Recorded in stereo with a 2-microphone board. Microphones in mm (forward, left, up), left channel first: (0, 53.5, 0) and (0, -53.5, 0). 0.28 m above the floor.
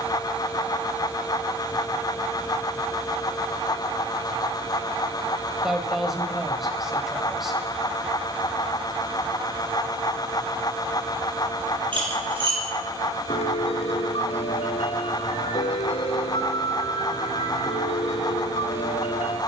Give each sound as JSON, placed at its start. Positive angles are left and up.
{"t": 5.6, "sound": "a man speaking", "side_deg": -5, "distance_m": 1.5}
{"t": 11.9, "sound": "cutlery clinking", "side_deg": -45, "distance_m": 4.5}
{"t": 13.3, "sound": "a piano", "side_deg": 65, "distance_m": 1.3}